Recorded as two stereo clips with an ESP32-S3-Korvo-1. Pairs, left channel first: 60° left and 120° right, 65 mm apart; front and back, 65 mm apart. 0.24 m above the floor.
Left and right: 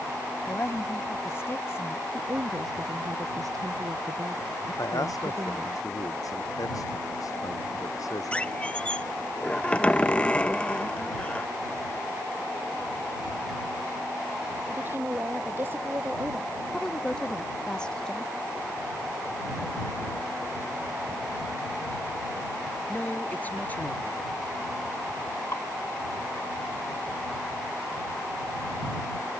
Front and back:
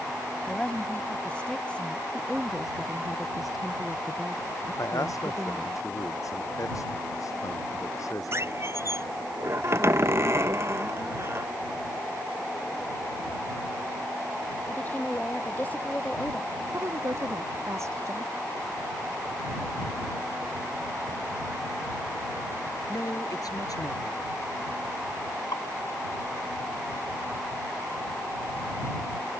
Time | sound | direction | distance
0.5 | a woman speaking | 65° left | ?
2.1 | a woman speaking | 95° right | ?
4.8 | a man speaking | 35° left | ?
8.3 | a squeak | 135° left | ?
14.7 | a woman speaking | 65° right | ?
16.7 | a woman speaking | 140° left | ?
22.9 | a man speaking | 5° right | ?
25.5 | dripping | 10° left | ?